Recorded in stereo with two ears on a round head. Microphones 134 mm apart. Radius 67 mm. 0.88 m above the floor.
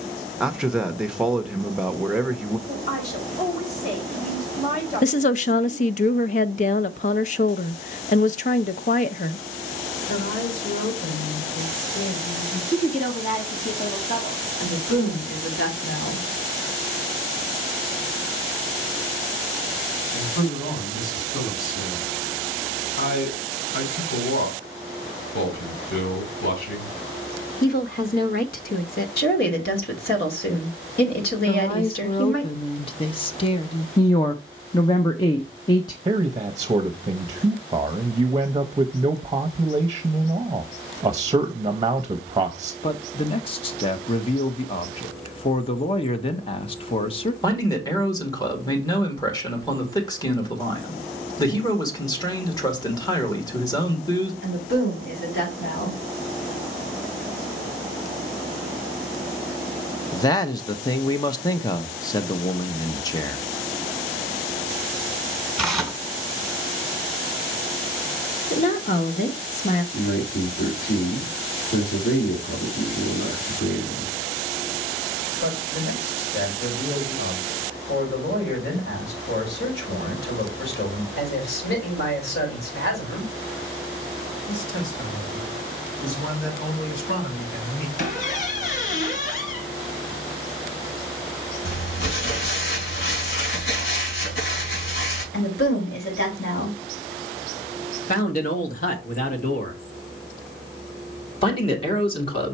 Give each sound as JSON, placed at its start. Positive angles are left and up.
{"t": 0.4, "sound": "a man speaking", "side_deg": -5, "distance_m": 0.7}
{"t": 2.7, "sound": "a woman speaking", "side_deg": 55, "distance_m": 3.0}
{"t": 5.0, "sound": "a woman speaking", "side_deg": 50, "distance_m": 0.5}
{"t": 10.1, "sound": "a woman speaking", "side_deg": 75, "distance_m": 4.0}
{"t": 12.7, "sound": "a woman speaking", "side_deg": 50, "distance_m": 2.0}
{"t": 14.6, "sound": "a woman speaking", "side_deg": 75, "distance_m": 3.5}
{"t": 20.1, "sound": "a man speaking", "side_deg": 55, "distance_m": 3.5}
{"t": 23.0, "sound": "a man speaking", "side_deg": 65, "distance_m": 4.0}
{"t": 27.6, "sound": "a woman speaking", "side_deg": 65, "distance_m": 1.0}
{"t": 29.2, "sound": "a woman speaking", "side_deg": 75, "distance_m": 2.0}
{"t": 31.5, "sound": "a woman speaking", "side_deg": 35, "distance_m": 0.8}
{"t": 34.0, "sound": "a woman speaking", "side_deg": 30, "distance_m": 0.6}
{"t": 36.0, "sound": "a man speaking", "side_deg": -25, "distance_m": 0.7}
{"t": 42.8, "sound": "a man speaking", "side_deg": 40, "distance_m": 1.0}
{"t": 47.4, "sound": "a man speaking", "side_deg": 25, "distance_m": 1.7}
{"t": 54.4, "sound": "a woman speaking", "side_deg": 80, "distance_m": 4.0}
{"t": 60.1, "sound": "a man speaking", "side_deg": 25, "distance_m": 0.6}
{"t": 65.6, "sound": "tearing paper", "side_deg": 0, "distance_m": 1.5}
{"t": 68.5, "sound": "a woman speaking", "side_deg": 50, "distance_m": 1.3}
{"t": 69.9, "sound": "a man speaking", "side_deg": 70, "distance_m": 2.5}
{"t": 75.4, "sound": "a man speaking", "side_deg": 75, "distance_m": 5.0}
{"t": 81.2, "sound": "a man speaking", "side_deg": 75, "distance_m": 5.5}
{"t": 84.5, "sound": "a man speaking", "side_deg": 80, "distance_m": 5.0}
{"t": 88.0, "sound": "a squeak", "side_deg": 55, "distance_m": 1.3}
{"t": 91.7, "sound": "crumpling", "side_deg": 75, "distance_m": 4.5}
{"t": 95.3, "sound": "a woman speaking", "side_deg": 80, "distance_m": 3.5}
{"t": 98.1, "sound": "a man speaking", "side_deg": 60, "distance_m": 1.5}
{"t": 101.4, "sound": "a man speaking", "side_deg": 35, "distance_m": 2.0}